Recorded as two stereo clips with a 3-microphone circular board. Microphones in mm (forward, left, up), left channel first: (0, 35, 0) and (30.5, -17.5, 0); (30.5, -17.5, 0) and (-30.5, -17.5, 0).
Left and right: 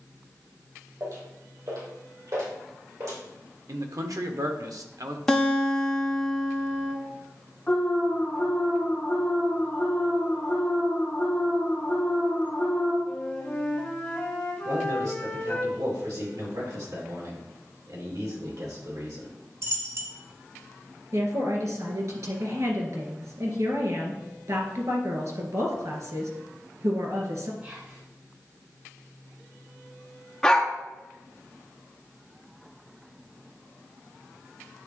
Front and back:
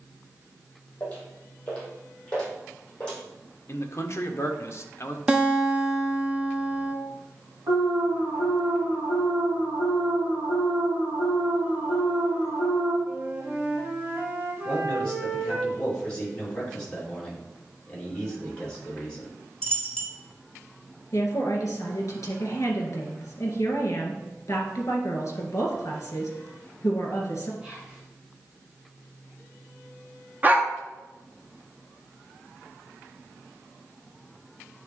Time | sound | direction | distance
1.0 | footsteps | 60° right | 2.5 m
3.7 | a man speaking | 45° right | 0.8 m
5.3 | a guitar | 170° left | 0.9 m
7.7 | an alarm | 175° right | 2.5 m
13.1 | a flute | straight behind | 1.4 m
14.6 | a man speaking | 75° right | 2.5 m
19.6 | a dropped coin | 65° right | 1.1 m
21.1 | a woman speaking | 35° right | 1.7 m
27.6 | whispering | 105° right | 2.0 m
30.4 | a dog barking | 175° right | 0.9 m